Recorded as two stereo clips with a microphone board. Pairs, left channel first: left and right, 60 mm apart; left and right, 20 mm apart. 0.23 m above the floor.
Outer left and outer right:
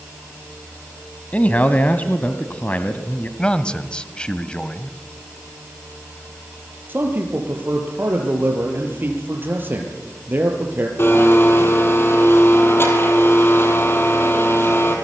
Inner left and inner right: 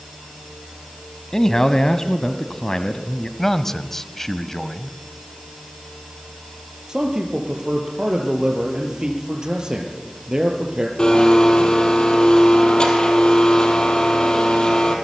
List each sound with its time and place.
1.3 s a man speaking: 25° left (ahead or behind), 1.2 m
3.4 s a man speaking: 15° left (ahead or behind), 1.1 m
6.9 s a man speaking: 35° right (ahead or behind), 4.5 m
11.0 s a blender: 40° left (ahead or behind), 4 m